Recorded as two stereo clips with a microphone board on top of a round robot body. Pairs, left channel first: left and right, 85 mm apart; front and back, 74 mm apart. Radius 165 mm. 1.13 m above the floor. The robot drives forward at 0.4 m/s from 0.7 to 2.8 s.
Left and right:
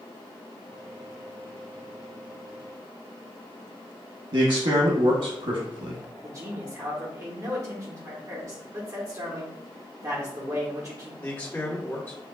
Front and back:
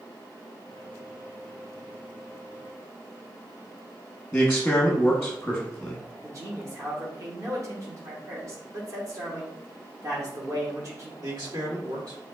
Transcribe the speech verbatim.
The experiment works perfectly. The genius, however, paid no attention to my prayers, but said sternly, "That is the way in which you keep..." The experiment works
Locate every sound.
4.3 s a man speaking: 85° right, 1.1 m
6.2 s a man speaking: 135° right, 1.5 m
11.2 s a man speaking: 155° left, 1.6 m